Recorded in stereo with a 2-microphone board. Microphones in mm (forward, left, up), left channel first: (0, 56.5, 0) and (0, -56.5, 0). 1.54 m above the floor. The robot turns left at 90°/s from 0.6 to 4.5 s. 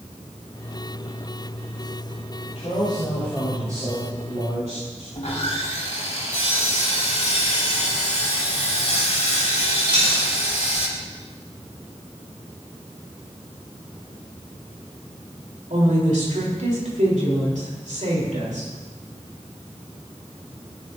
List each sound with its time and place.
2.5 s a man speaking: 75° left, 4.5 m; by 5.0 s 100° right, 4.5 m
5.1 s sawing: 70° left (ahead or behind), 3 m
9.9 s a dropped coin: 55° right (ahead or behind), 6 m
15.7 s a woman speaking: 90° right, 3.5 m